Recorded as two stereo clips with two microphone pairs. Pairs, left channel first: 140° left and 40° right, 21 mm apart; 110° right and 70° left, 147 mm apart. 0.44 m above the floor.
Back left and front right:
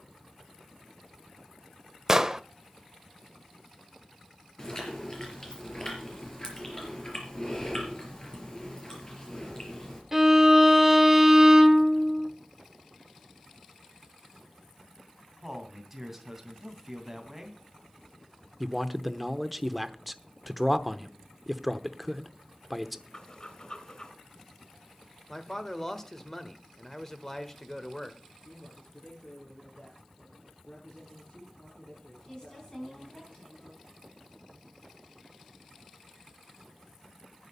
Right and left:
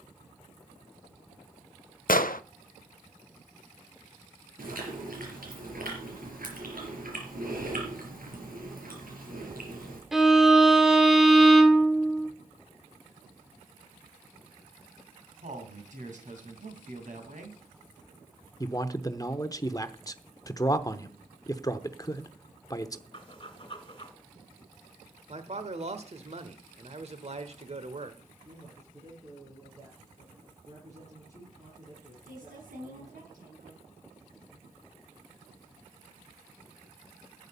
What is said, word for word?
Dearest husband, don't feel that way. He wanted the knowledge he lacked to drop on him, if drop it could, by its... My father lost his money, and I was obliged to go to work.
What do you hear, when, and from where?
2.1 s an explosion: 105° right, 0.6 m
4.6 s chewing: 85° left, 4.5 m
10.1 s a violin: 10° right, 1.2 m
15.4 s a man speaking: 40° left, 3 m
18.6 s a man speaking: 120° right, 0.8 m
23.1 s breathing: 170° right, 2.5 m
25.3 s a man speaking: 75° left, 1.3 m
28.4 s a man speaking: 120° left, 7 m
32.2 s a woman speaking: 85° left, 4.5 m